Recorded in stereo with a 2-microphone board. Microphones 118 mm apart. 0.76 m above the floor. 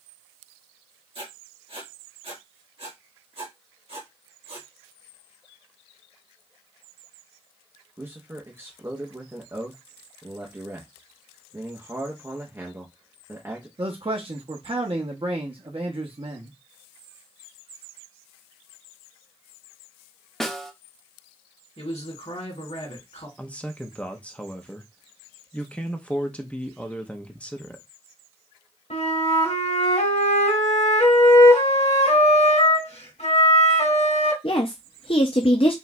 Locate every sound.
1.1 s writing: 60° right (ahead or behind), 1.9 m
8.0 s a man speaking: 25° right (ahead or behind), 0.9 m
13.8 s a man speaking: 55° right (ahead or behind), 0.9 m
20.4 s a snare drum: 5° left (ahead or behind), 0.8 m
21.8 s a man speaking: 75° left (ahead or behind), 2.5 m
23.4 s a man speaking: 10° left (ahead or behind), 0.8 m
28.9 s a flute: 85° left, 2.5 m
34.4 s a woman speaking: 55° left (ahead or behind), 0.7 m